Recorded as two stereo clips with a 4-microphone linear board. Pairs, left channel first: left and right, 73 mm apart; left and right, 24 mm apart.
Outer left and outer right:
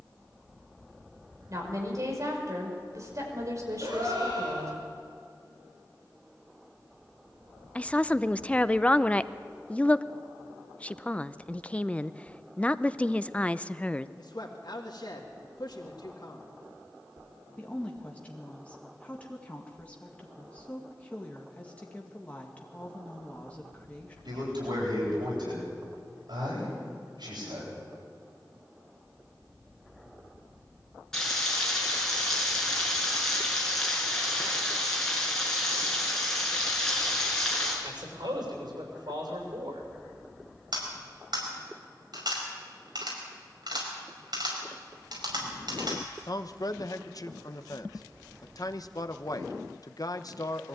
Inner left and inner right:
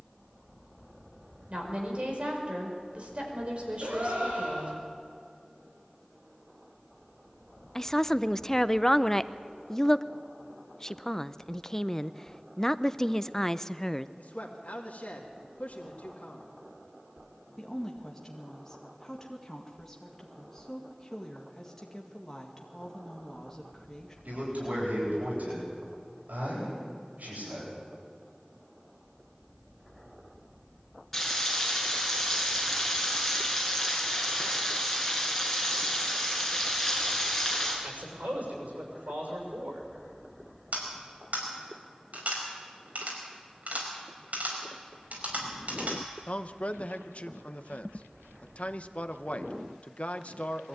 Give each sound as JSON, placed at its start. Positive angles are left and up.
{"t": 1.5, "sound": "a woman speaking", "side_deg": -45, "distance_m": 5.0}
{"t": 3.8, "sound": "a gasp", "side_deg": -75, "distance_m": 6.5}
{"t": 7.8, "sound": "a woman speaking", "side_deg": 20, "distance_m": 0.6}
{"t": 14.2, "sound": "a man speaking", "side_deg": 70, "distance_m": 2.0}
{"t": 17.6, "sound": "a woman speaking", "side_deg": 20, "distance_m": 1.9}
{"t": 24.2, "sound": "a man speaking", "side_deg": -85, "distance_m": 9.0}
{"t": 31.1, "sound": "frying", "side_deg": 10, "distance_m": 6.5}
{"t": 37.8, "sound": "a man speaking", "side_deg": -85, "distance_m": 7.0}
{"t": 40.7, "sound": "cutlery clinking", "side_deg": -75, "distance_m": 5.0}
{"t": 46.3, "sound": "a man speaking", "side_deg": 60, "distance_m": 0.9}